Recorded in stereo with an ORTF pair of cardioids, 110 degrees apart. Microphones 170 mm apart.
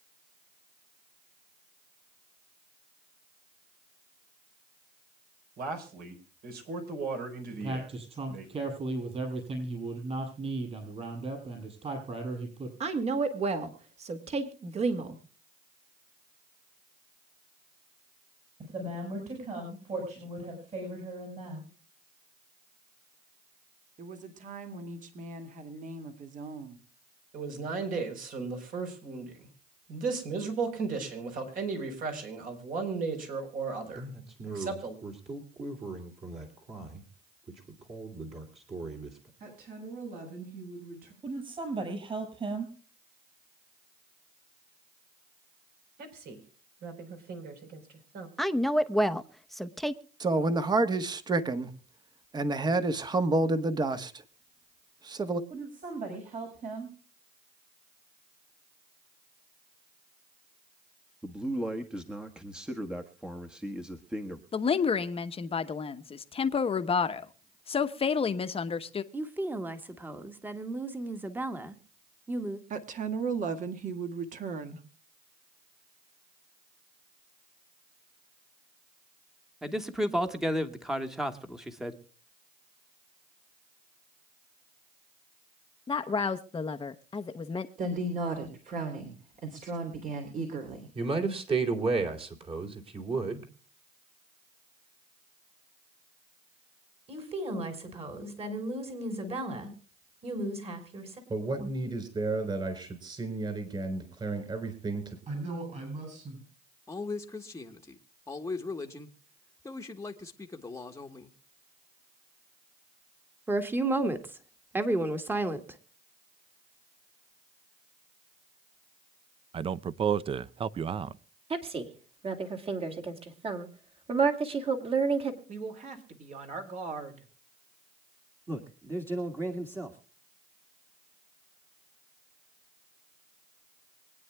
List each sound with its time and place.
5.6 s a man speaking: 65° right, 4.5 m
7.5 s a man speaking: 35° right, 8.5 m
12.8 s a woman speaking: 40° right, 2 m
18.6 s a woman speaking: 40° right, 6.5 m
24.0 s a woman speaking: 50° right, 2.5 m
27.3 s a man speaking: 55° right, 4.5 m
34.0 s a man speaking: 35° right, 3 m
39.4 s a woman speaking: 60° right, 8.5 m
41.2 s a woman speaking: 30° right, 6 m
46.0 s a woman speaking: 70° right, 4 m
48.4 s a woman speaking: straight ahead, 0.9 m
50.2 s a man speaking: 25° right, 1.3 m
55.5 s a woman speaking: 50° right, 5 m
61.2 s a man speaking: 5° right, 1.2 m
64.5 s a woman speaking: 35° left, 1.0 m
69.1 s a woman speaking: 10° right, 1.6 m
72.7 s a woman speaking: 50° right, 1.7 m
79.6 s a man speaking: straight ahead, 1.4 m
85.9 s a woman speaking: 25° left, 0.8 m
87.8 s a woman speaking: 50° right, 3 m
91.0 s a man speaking: 35° right, 3 m
97.1 s a woman speaking: 35° right, 4.5 m
101.3 s a man speaking: 25° right, 4 m
105.3 s a man speaking: 40° right, 9.5 m
106.9 s a man speaking: 20° left, 1.2 m
113.5 s a woman speaking: 10° right, 1.7 m
119.5 s a man speaking: 35° right, 0.6 m
121.5 s a woman speaking: 35° right, 2.5 m
125.5 s a man speaking: 45° right, 2.5 m
128.5 s a man speaking: 15° right, 1.7 m